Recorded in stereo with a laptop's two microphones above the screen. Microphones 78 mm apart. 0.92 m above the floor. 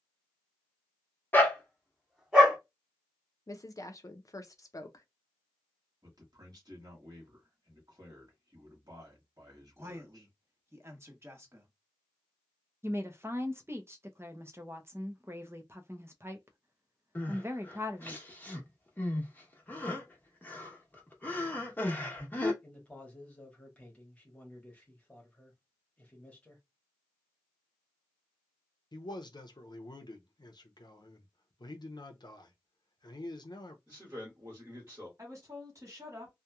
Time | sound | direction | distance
1.3 | a dog barking | 25° left (ahead or behind) | 0.6 m
3.5 | a woman speaking | 45° left (ahead or behind) | 0.5 m
6.0 | a man speaking | 55° right (ahead or behind) | 1.4 m
9.8 | a man speaking | 35° right (ahead or behind) | 1.2 m
12.8 | a woman speaking | 35° right (ahead or behind) | 0.6 m
17.1 | crying | 25° left (ahead or behind) | 1.0 m
22.6 | a man speaking | 15° left (ahead or behind) | 1.0 m
28.9 | a man speaking | 60° left (ahead or behind) | 0.6 m
33.9 | a man speaking | 40° right (ahead or behind) | 1.3 m
35.2 | a woman speaking | 40° right (ahead or behind) | 1.5 m